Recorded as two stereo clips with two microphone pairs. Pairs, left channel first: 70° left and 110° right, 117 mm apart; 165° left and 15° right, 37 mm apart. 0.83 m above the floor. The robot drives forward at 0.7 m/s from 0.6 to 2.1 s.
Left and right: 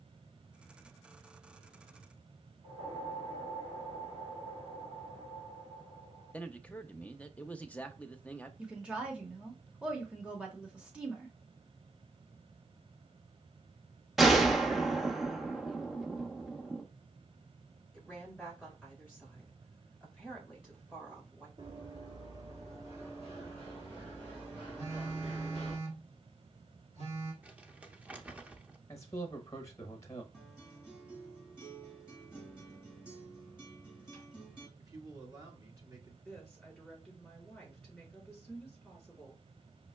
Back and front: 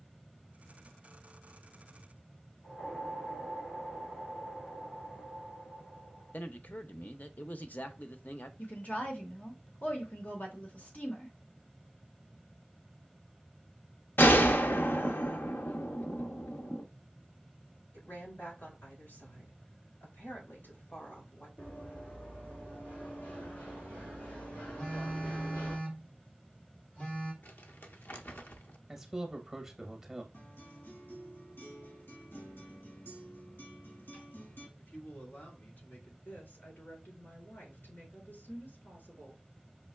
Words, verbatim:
Then it occurred to me that it was exactly the thing I... You can drive, you know, or you can go by the little steamer. It ran back on either side, apparently to the far-off white... As Philip approached the hotel, if you will allow me to make it this, I directed my wife to make up as soon as possible.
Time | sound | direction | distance
2.6 | a whoosh | 155° right | 1.7 m
6.3 | a man speaking | 145° left | 0.6 m
8.6 | a woman speaking | 170° left | 1.1 m
14.2 | a gunshot | 160° left | 0.6 m
17.9 | a woman speaking | 165° left | 3.5 m
21.6 | running footsteps | 160° right | 2.5 m
24.8 | a phone buzzing | 140° right | 1.6 m
27.4 | crumpling | 170° left | 0.6 m
28.9 | a man speaking | 50° left | 0.7 m
30.3 | a guitar | 165° left | 2.5 m
34.8 | a man speaking | 170° right | 1.6 m
36.2 | a woman speaking | 160° left | 2.5 m